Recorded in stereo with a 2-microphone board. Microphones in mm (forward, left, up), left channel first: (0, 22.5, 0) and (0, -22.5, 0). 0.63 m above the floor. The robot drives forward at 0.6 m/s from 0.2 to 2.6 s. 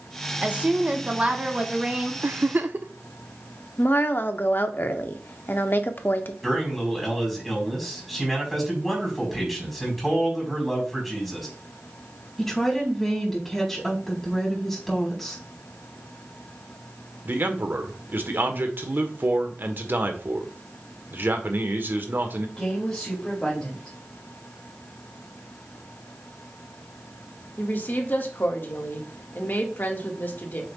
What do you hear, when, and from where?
0.4 s a woman speaking: 35° right (ahead or behind), 1.2 m; by 2.1 s 25° right (ahead or behind), 1.6 m
2.2 s a giggle: 60° right (ahead or behind), 0.5 m; by 2.9 s 45° right (ahead or behind), 0.6 m
3.8 s a woman speaking: 50° left (ahead or behind), 1.0 m
6.4 s a man speaking: centre (ahead or behind), 5 m
12.4 s a woman speaking: 5° left (ahead or behind), 4 m
17.2 s a man speaking: 55° right (ahead or behind), 1.5 m
22.6 s a woman speaking: 10° left (ahead or behind), 3 m
27.6 s a woman speaking: 50° left (ahead or behind), 1.7 m